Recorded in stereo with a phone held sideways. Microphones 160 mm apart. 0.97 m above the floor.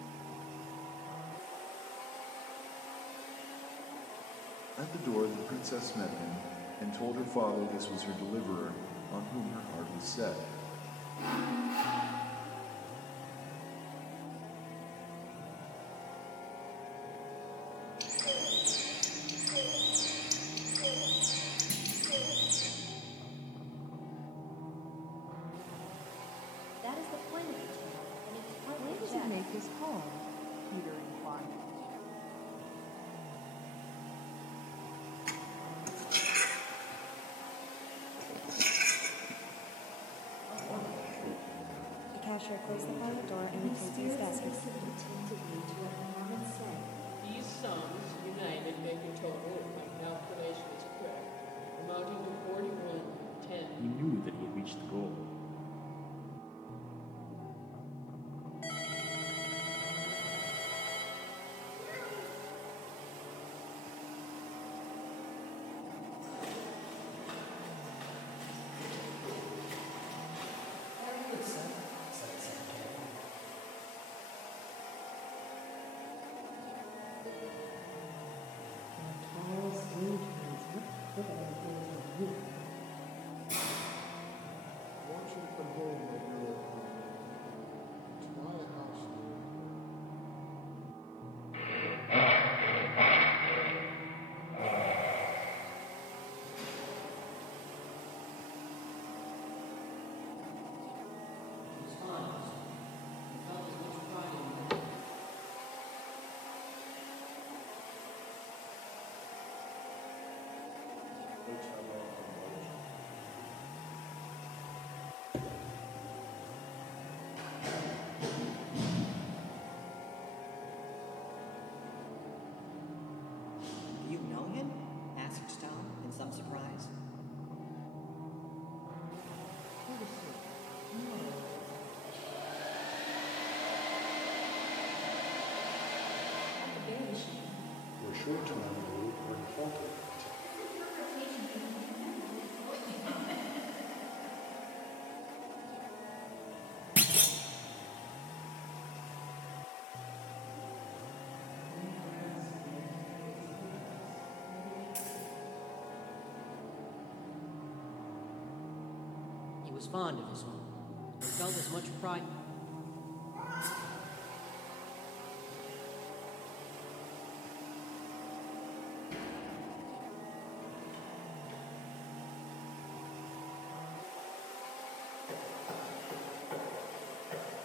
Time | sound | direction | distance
4.8 | a man speaking | 20° left (ahead or behind) | 1.2 m
11.2 | sawing | 75° right (ahead or behind) | 3.5 m
18.0 | a bird | 25° right (ahead or behind) | 1.4 m
21.7 | a clunk | 75° right (ahead or behind) | 1.8 m
26.8 | a woman speaking | 30° right (ahead or behind) | 1.6 m
28.8 | a woman speaking | 25° right (ahead or behind) | 0.6 m
35.3 | cutlery clinking | 90° right | 0.6 m
40.5 | a man speaking | 5° left (ahead or behind) | 4.5 m
42.1 | a woman speaking | 40° left (ahead or behind) | 0.6 m
43.5 | a woman speaking | 40° right (ahead or behind) | 2.0 m
47.2 | a woman speaking | 50° left (ahead or behind) | 1.6 m
53.8 | a man speaking | 10° right (ahead or behind) | 0.9 m
58.6 | a ringtone | 15° left (ahead or behind) | 2.0 m
61.8 | a child speaking | 15° right (ahead or behind) | 3 m
66.2 | a rattle | 5° right (ahead or behind) | 8 m
71.0 | a man speaking | 50° right (ahead or behind) | 5 m
77.2 | a piano | 70° right (ahead or behind) | 4.5 m
79.0 | a woman speaking | 45° right (ahead or behind) | 1.1 m
83.5 | a hiss | 65° right (ahead or behind) | 7 m
85.0 | a man speaking | 35° right (ahead or behind) | 1.7 m
91.5 | breathing | 50° left (ahead or behind) | 0.9 m
96.5 | a gunshot | 5° right (ahead or behind) | 7.5 m
101.7 | a man speaking | 30° right (ahead or behind) | 6 m
104.7 | a cupboard door | centre (ahead or behind) | 0.7 m
111.5 | hammering | 40° right (ahead or behind) | 1.8 m
117.4 | tape being pulled | 55° right (ahead or behind) | 8 m
124.0 | a man speaking | 55° left (ahead or behind) | 1.3 m
129.9 | a woman speaking | 50° right (ahead or behind) | 1.3 m
132.0 | a hair dryer | 30° right (ahead or behind) | 7 m
136.6 | a woman speaking | 35° left (ahead or behind) | 3.5 m
138.0 | a man speaking | 50° left (ahead or behind) | 1.5 m
140.4 | a woman speaking | 75° right (ahead or behind) | 7.5 m
142.7 | a giggle | 5° right (ahead or behind) | 6.5 m
147.0 | a clunk | 10° right (ahead or behind) | 0.6 m
151.7 | a woman speaking | 25° right (ahead or behind) | 7.5 m
154.9 | a dropped coin | 50° right (ahead or behind) | 6.5 m
159.6 | a man speaking | 5° left (ahead or behind) | 1.0 m
161.2 | a hiss | 15° left (ahead or behind) | 1.5 m
163.3 | a cat meowing | 20° right (ahead or behind) | 1.5 m
169.1 | a sliding door | 85° right | 3.5 m
175.3 | hammering | 15° right (ahead or behind) | 5.5 m